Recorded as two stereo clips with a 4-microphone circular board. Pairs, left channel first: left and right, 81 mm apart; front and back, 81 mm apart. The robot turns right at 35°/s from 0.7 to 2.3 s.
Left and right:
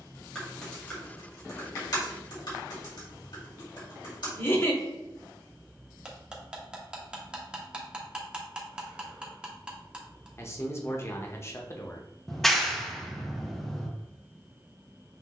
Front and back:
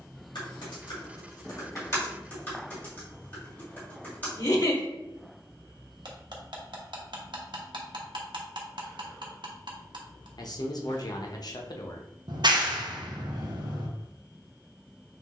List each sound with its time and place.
0.3 s typing on a keyboard: 10° left, 2 m; by 4.3 s 65° left, 2 m
4.4 s a giggle: 35° left, 1.1 m
6.0 s cutlery clinking: 165° right, 1.0 m
10.4 s a man speaking: 35° left, 0.8 m
12.3 s a clap: 175° left, 0.7 m